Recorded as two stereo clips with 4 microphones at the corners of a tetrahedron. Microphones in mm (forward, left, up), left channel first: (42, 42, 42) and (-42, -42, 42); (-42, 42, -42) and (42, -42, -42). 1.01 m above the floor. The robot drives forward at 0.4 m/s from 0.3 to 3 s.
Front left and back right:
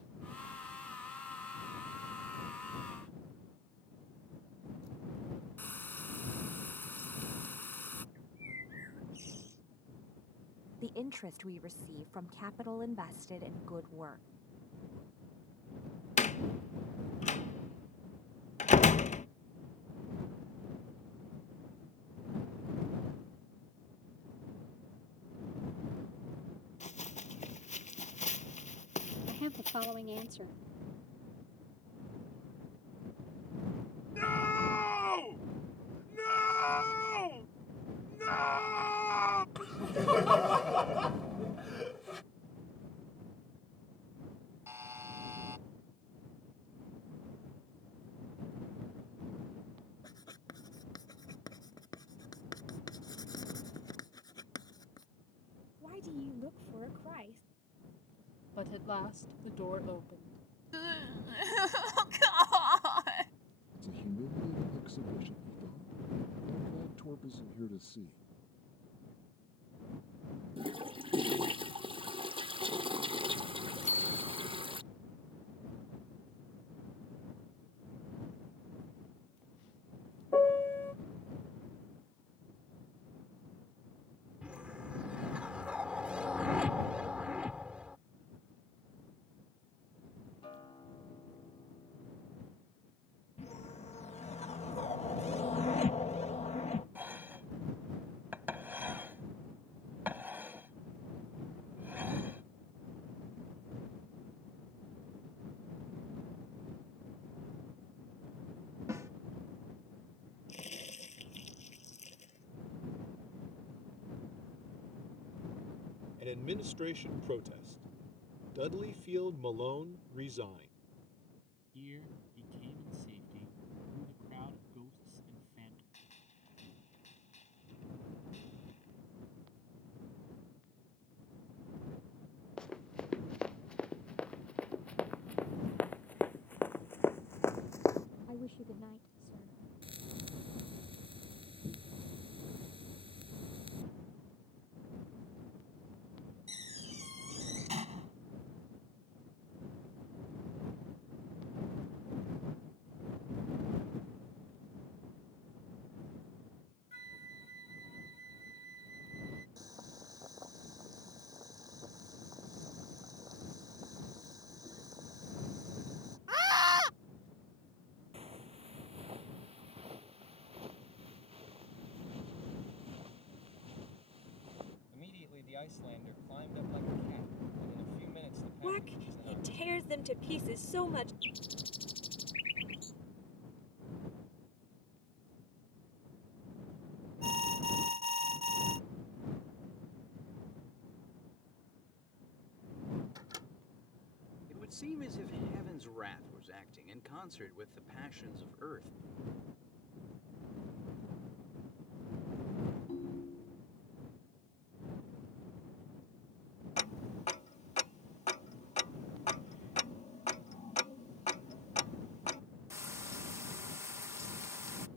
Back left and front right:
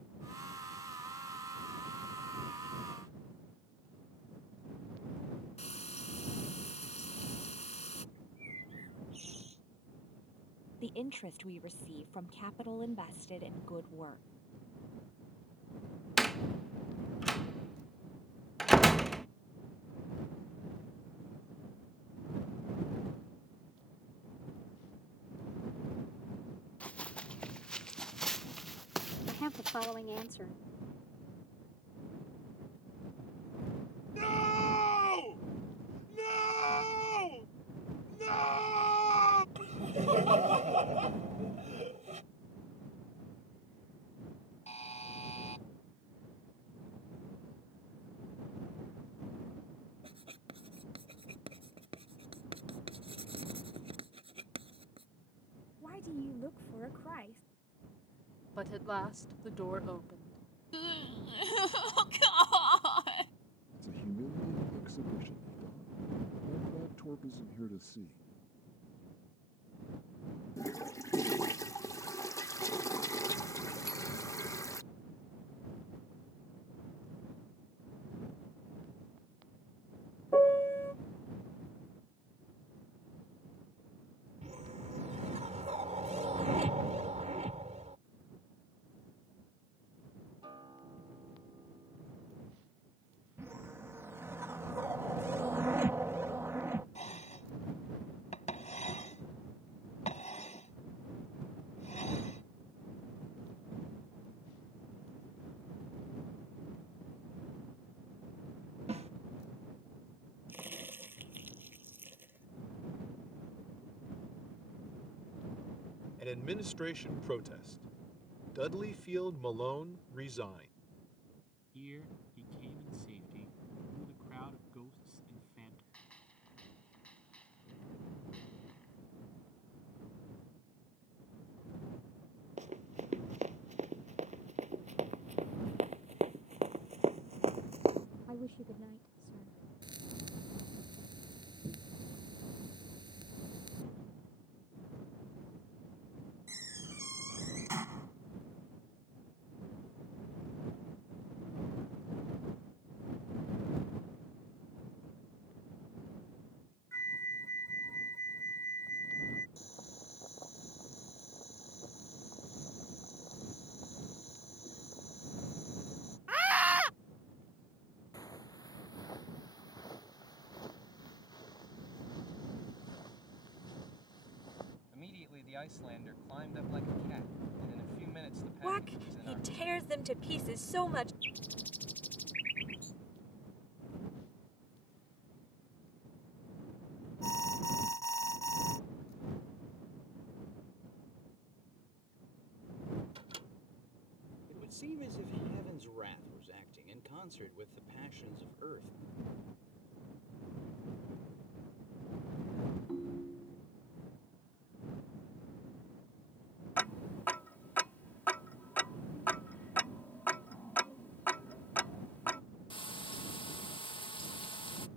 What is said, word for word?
The interest we receive from capital invested in good work. I have the following answer. No! No! No! Why do you look for a Christ? But at last the door opened. Oh, God! It's a humiliating exhibition, Doc. And that Torp isn't here to see. An administration protest. Dudley Field Malone resign. Here he came in safety through the crowd of ghosts and phantoms. I wish you good night, sir. The Icelander climbed up like a cat, and in a few minutes the Whack! He tears them to pieces so much. It would seem as if Heaven's wrath was acting in concert with the passions of Earth.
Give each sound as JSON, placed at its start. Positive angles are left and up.
{"t": 5.6, "sound": "frying", "azimuth_deg": 115}
{"t": 8.2, "sound": "a bird", "azimuth_deg": -70}
{"t": 10.8, "sound": "a woman speaking", "azimuth_deg": 160}
{"t": 16.2, "sound": "a door slam", "azimuth_deg": 45}
{"t": 26.8, "sound": "running footsteps", "azimuth_deg": 55}
{"t": 29.3, "sound": "a woman speaking", "azimuth_deg": -155}
{"t": 34.2, "sound": "a scream", "azimuth_deg": 115}
{"t": 39.5, "sound": "laughter", "azimuth_deg": -45}
{"t": 44.7, "sound": "a buzzer", "azimuth_deg": 155}
{"t": 50.0, "sound": "writing", "azimuth_deg": -10}
{"t": 55.8, "sound": "a woman speaking", "azimuth_deg": -155}
{"t": 58.6, "sound": "a woman speaking", "azimuth_deg": 45}
{"t": 60.7, "sound": "crying", "azimuth_deg": 165}
{"t": 63.8, "sound": "a man speaking", "azimuth_deg": 75}
{"t": 70.6, "sound": "a toilet flushing", "azimuth_deg": -170}
{"t": 73.8, "sound": "a bicycle bell", "azimuth_deg": -130}
{"t": 80.3, "sound": "a piano", "azimuth_deg": 85}
{"t": 84.4, "sound": "a whoosh", "azimuth_deg": -55}
{"t": 90.4, "sound": "a guitar", "azimuth_deg": 0}
{"t": 93.4, "sound": "a whoosh", "azimuth_deg": 25}
{"t": 97.0, "sound": "dishes clattering", "azimuth_deg": 150}
{"t": 108.9, "sound": "a snare drum", "azimuth_deg": -70}
{"t": 110.5, "sound": "a crack", "azimuth_deg": 30}
{"t": 116.2, "sound": "a man speaking", "azimuth_deg": -140}
{"t": 121.7, "sound": "a man speaking", "azimuth_deg": -130}
{"t": 125.9, "sound": "a gunshot", "azimuth_deg": 55}
{"t": 132.6, "sound": "running footsteps", "azimuth_deg": -40}
{"t": 138.3, "sound": "a woman speaking", "azimuth_deg": 0}
{"t": 139.8, "sound": "a thud", "azimuth_deg": -95}
{"t": 146.5, "sound": "a door slam", "azimuth_deg": -110}
{"t": 156.9, "sound": "a flute", "azimuth_deg": 70}
{"t": 159.6, "sound": "boiling", "azimuth_deg": 165}
{"t": 166.3, "sound": "a scream", "azimuth_deg": -110}
{"t": 168.1, "sound": "footsteps", "azimuth_deg": -165}
{"t": 174.9, "sound": "a man speaking", "azimuth_deg": 40}
{"t": 178.6, "sound": "a woman speaking", "azimuth_deg": 45}
{"t": 181.2, "sound": "a bird", "azimuth_deg": 65}
{"t": 187.2, "sound": "an alarm", "azimuth_deg": -160}
{"t": 193.2, "sound": "a microwave", "azimuth_deg": -80}
{"t": 194.5, "sound": "a man speaking", "azimuth_deg": -50}
{"t": 202.9, "sound": "a ringtone", "azimuth_deg": 50}
{"t": 206.8, "sound": "ticking", "azimuth_deg": 60}
{"t": 212.7, "sound": "frying", "azimuth_deg": 160}